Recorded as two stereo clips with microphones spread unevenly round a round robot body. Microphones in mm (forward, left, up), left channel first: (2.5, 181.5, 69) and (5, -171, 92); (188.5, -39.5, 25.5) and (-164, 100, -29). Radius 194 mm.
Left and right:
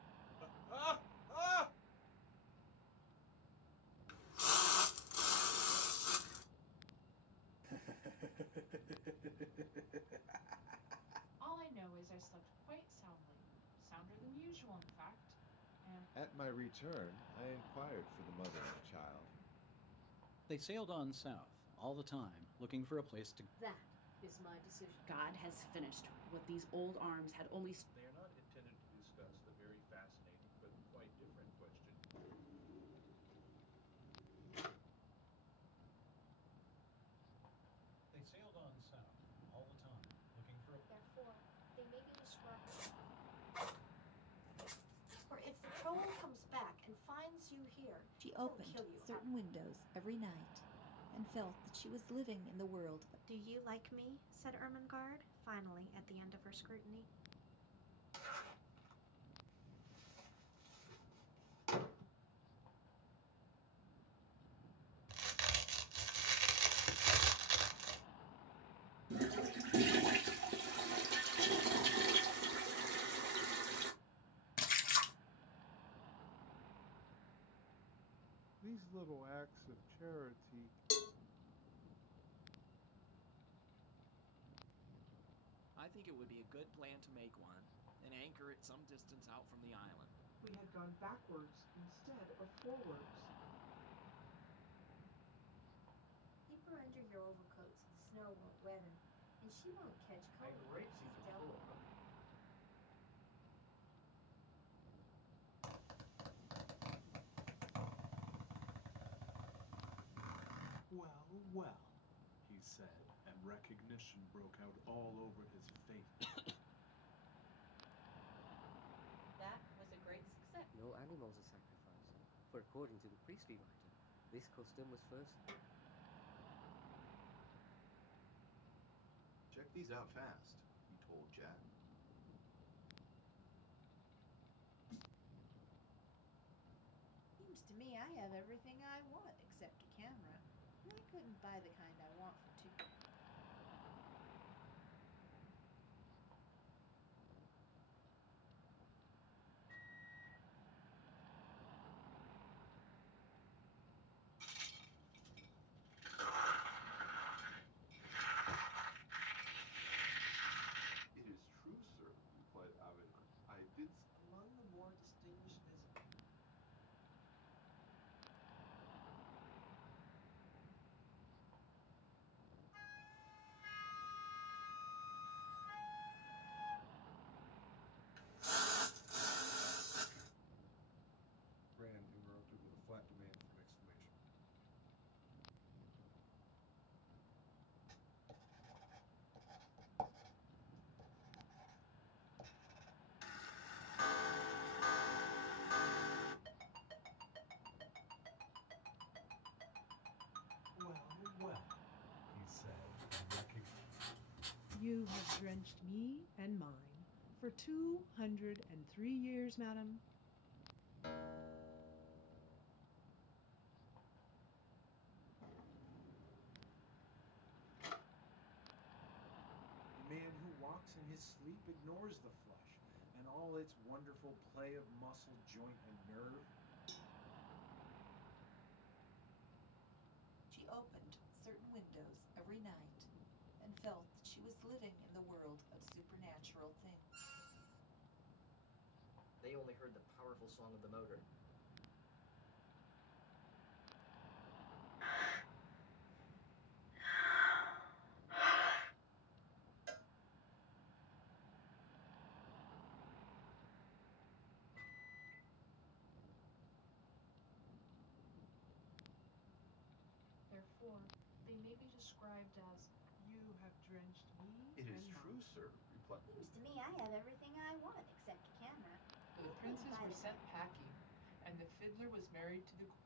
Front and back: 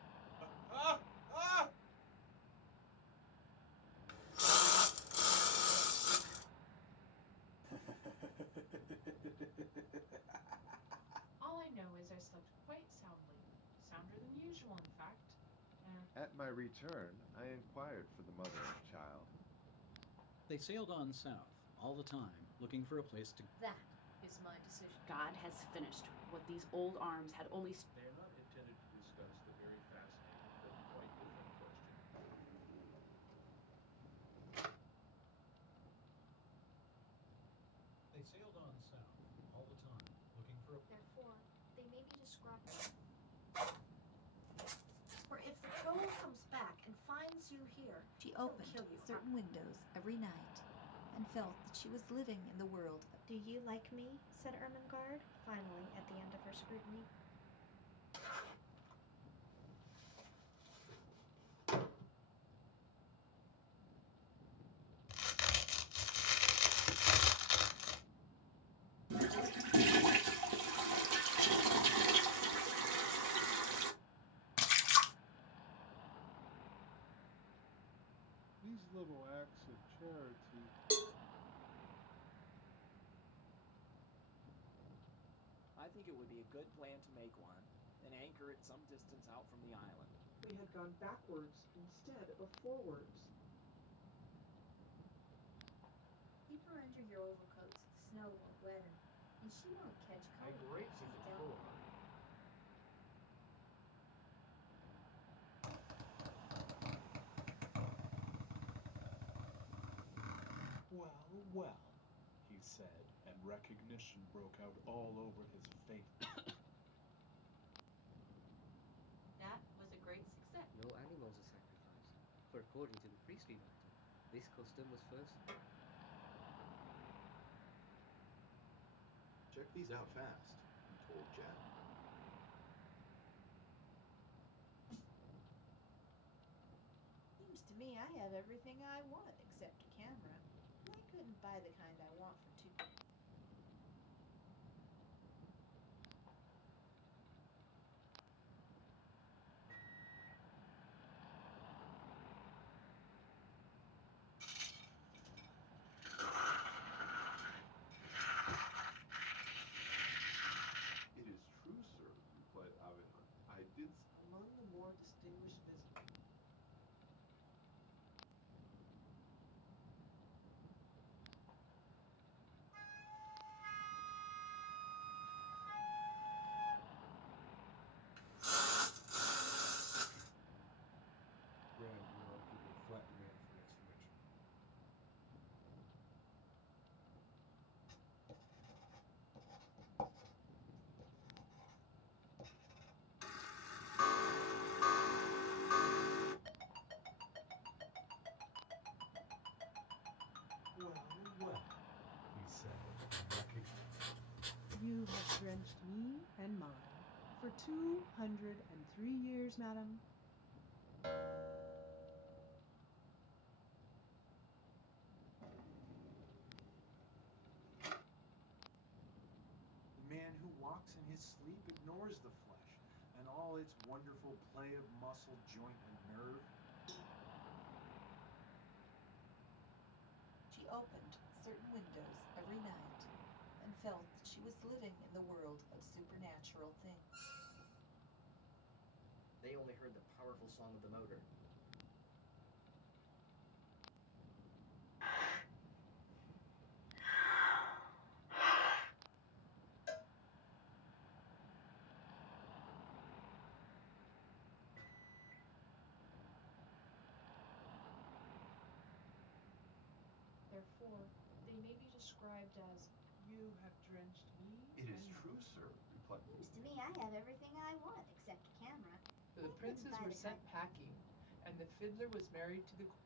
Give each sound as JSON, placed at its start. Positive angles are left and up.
{"t": 0.4, "sound": "a scream", "azimuth_deg": 170, "distance_m": 1.8}
{"t": 4.1, "sound": "a splash", "azimuth_deg": 40, "distance_m": 0.8}
{"t": 7.6, "sound": "laughter", "azimuth_deg": -150, "distance_m": 0.8}
{"t": 11.4, "sound": "a woman speaking", "azimuth_deg": -135, "distance_m": 3.0}
{"t": 16.1, "sound": "a man speaking", "azimuth_deg": 80, "distance_m": 0.5}
{"t": 18.4, "sound": "a zipper", "azimuth_deg": -155, "distance_m": 3.0}
{"t": 20.5, "sound": "a man speaking", "azimuth_deg": 5, "distance_m": 0.5}
{"t": 23.6, "sound": "a woman speaking", "azimuth_deg": -175, "distance_m": 1.8}
{"t": 25.1, "sound": "a woman speaking", "azimuth_deg": -135, "distance_m": 0.9}
{"t": 27.9, "sound": "a man speaking", "azimuth_deg": -145, "distance_m": 2.5}
{"t": 32.1, "sound": "a drawer", "azimuth_deg": 160, "distance_m": 1.0}
{"t": 38.1, "sound": "a man speaking", "azimuth_deg": -140, "distance_m": 4.5}
{"t": 40.9, "sound": "a woman speaking", "azimuth_deg": -140, "distance_m": 4.0}
{"t": 42.7, "sound": "a zipper", "azimuth_deg": -175, "distance_m": 1.0}
{"t": 45.3, "sound": "a woman speaking", "azimuth_deg": -135, "distance_m": 4.0}
{"t": 48.2, "sound": "a woman speaking", "azimuth_deg": -25, "distance_m": 0.5}
{"t": 53.3, "sound": "a woman speaking", "azimuth_deg": -95, "distance_m": 0.8}
{"t": 58.1, "sound": "a zipper", "azimuth_deg": -130, "distance_m": 2.0}
{"t": 65.1, "sound": "a crack", "azimuth_deg": -65, "distance_m": 0.7}
{"t": 69.1, "sound": "a toilet flushing", "azimuth_deg": -150, "distance_m": 0.8}
{"t": 74.6, "sound": "a splash", "azimuth_deg": 25, "distance_m": 0.6}
{"t": 78.6, "sound": "a man speaking", "azimuth_deg": -175, "distance_m": 0.5}
{"t": 80.9, "sound": "a cowbell", "azimuth_deg": 75, "distance_m": 1.0}
{"t": 85.8, "sound": "a man speaking", "azimuth_deg": -110, "distance_m": 0.6}
{"t": 90.4, "sound": "a woman speaking", "azimuth_deg": -110, "distance_m": 2.0}
{"t": 96.5, "sound": "a woman speaking", "azimuth_deg": -150, "distance_m": 3.5}
{"t": 100.4, "sound": "a man speaking", "azimuth_deg": -125, "distance_m": 4.5}
{"t": 105.6, "sound": "a zipper", "azimuth_deg": -130, "distance_m": 1.3}
{"t": 110.9, "sound": "a man speaking", "azimuth_deg": 55, "distance_m": 1.1}
{"t": 116.2, "sound": "a cough", "azimuth_deg": 85, "distance_m": 0.6}
{"t": 119.4, "sound": "a woman speaking", "azimuth_deg": -140, "distance_m": 4.0}
{"t": 120.7, "sound": "a man speaking", "azimuth_deg": 25, "distance_m": 0.7}
{"t": 125.5, "sound": "a snare drum", "azimuth_deg": -150, "distance_m": 2.5}
{"t": 129.5, "sound": "a man speaking", "azimuth_deg": -135, "distance_m": 2.0}
{"t": 134.9, "sound": "a snare drum", "azimuth_deg": 75, "distance_m": 1.9}
{"t": 137.4, "sound": "a woman speaking", "azimuth_deg": 50, "distance_m": 1.2}
{"t": 142.8, "sound": "a piano", "azimuth_deg": -35, "distance_m": 0.5}
{"t": 149.7, "sound": "a microwave", "azimuth_deg": -120, "distance_m": 4.5}
{"t": 154.4, "sound": "a crack", "azimuth_deg": -145, "distance_m": 4.5}
{"t": 161.1, "sound": "a man speaking", "azimuth_deg": -125, "distance_m": 4.0}
{"t": 164.1, "sound": "a woman speaking", "azimuth_deg": -135, "distance_m": 4.0}
{"t": 166.0, "sound": "a clap", "azimuth_deg": -150, "distance_m": 3.5}
{"t": 172.7, "sound": "a flute", "azimuth_deg": 115, "distance_m": 2.0}
{"t": 178.2, "sound": "a splash", "azimuth_deg": -155, "distance_m": 2.5}
{"t": 181.8, "sound": "a man speaking", "azimuth_deg": -125, "distance_m": 3.0}
{"t": 187.9, "sound": "writing", "azimuth_deg": -100, "distance_m": 1.3}
{"t": 193.2, "sound": "a chime", "azimuth_deg": 30, "distance_m": 1.4}
{"t": 196.4, "sound": "a ringtone", "azimuth_deg": -145, "distance_m": 3.5}
{"t": 200.8, "sound": "a man speaking", "azimuth_deg": -140, "distance_m": 4.5}
{"t": 202.7, "sound": "writing", "azimuth_deg": -140, "distance_m": 2.5}
{"t": 204.7, "sound": "a woman speaking", "azimuth_deg": 65, "distance_m": 0.6}
{"t": 211.0, "sound": "a guitar", "azimuth_deg": 150, "distance_m": 1.7}
{"t": 215.4, "sound": "a drawer", "azimuth_deg": 130, "distance_m": 1.8}
{"t": 220.0, "sound": "a man speaking", "azimuth_deg": -150, "distance_m": 1.3}
{"t": 226.9, "sound": "a cowbell", "azimuth_deg": -140, "distance_m": 0.7}
{"t": 230.5, "sound": "a woman speaking", "azimuth_deg": -125, "distance_m": 4.0}
{"t": 237.1, "sound": "a squeak", "azimuth_deg": -120, "distance_m": 3.5}
{"t": 239.4, "sound": "a man speaking", "azimuth_deg": 50, "distance_m": 1.5}
{"t": 245.0, "sound": "breathing", "azimuth_deg": 50, "distance_m": 0.9}
{"t": 249.9, "sound": "a cowbell", "azimuth_deg": -70, "distance_m": 0.8}
{"t": 254.8, "sound": "a microwave", "azimuth_deg": -130, "distance_m": 2.5}
{"t": 260.5, "sound": "a woman speaking", "azimuth_deg": -130, "distance_m": 3.0}
{"t": 263.2, "sound": "a woman speaking", "azimuth_deg": 85, "distance_m": 1.8}
{"t": 264.8, "sound": "a man speaking", "azimuth_deg": 135, "distance_m": 1.9}
{"t": 266.3, "sound": "a woman speaking", "azimuth_deg": -140, "distance_m": 4.0}
{"t": 269.4, "sound": "a woman speaking", "azimuth_deg": -120, "distance_m": 2.5}